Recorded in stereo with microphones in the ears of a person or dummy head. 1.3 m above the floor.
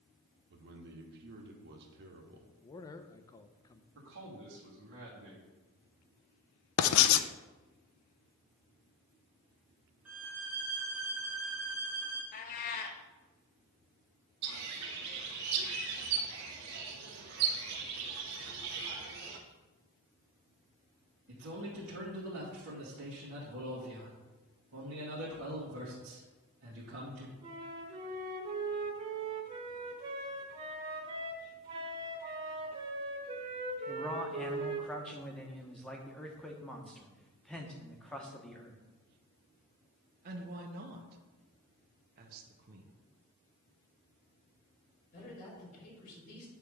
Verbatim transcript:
But when they appeared, it was terrible. Order, I called. Come. Her calmness was maddening. It's only to turn to the left from the station at Volovia. Only another twelve versts, and you come to... The raw animal crouching within him is like the earthquake monster, pent in the crust of the earth. And why not? Asked the queen. Better that than papers of these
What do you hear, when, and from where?
0.5 s a man speaking: 65° right (ahead or behind), 1.6 m
2.6 s a man speaking: 25° left (ahead or behind), 0.6 m
4.0 s a man speaking: 55° right (ahead or behind), 2.5 m
6.8 s writing: 80° left, 0.6 m
10.1 s a violin: centre (ahead or behind), 1.2 m
12.3 s a cat meowing: 35° left (ahead or behind), 0.7 m
14.4 s a bird: 80° right, 1.4 m
21.3 s a man speaking: 60° right (ahead or behind), 2.5 m
27.4 s a flute: 30° right (ahead or behind), 1.1 m
33.9 s a man speaking: 10° left (ahead or behind), 1.2 m
40.2 s a woman speaking: 50° right (ahead or behind), 0.9 m
45.1 s a woman speaking: 50° left (ahead or behind), 4 m